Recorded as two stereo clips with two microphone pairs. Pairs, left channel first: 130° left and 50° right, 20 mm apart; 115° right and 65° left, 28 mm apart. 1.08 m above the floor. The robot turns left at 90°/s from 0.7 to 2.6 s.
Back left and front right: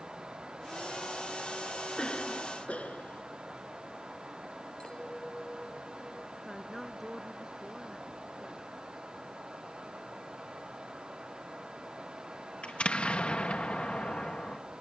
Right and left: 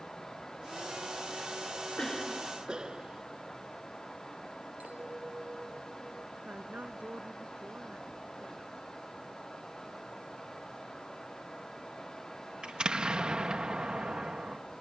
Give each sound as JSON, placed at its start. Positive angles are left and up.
{"t": 2.0, "sound": "a cough", "azimuth_deg": -175}
{"t": 4.8, "sound": "a clink", "azimuth_deg": 90}
{"t": 6.4, "sound": "a woman speaking", "azimuth_deg": 50}
{"t": 12.6, "sound": "an explosion", "azimuth_deg": 125}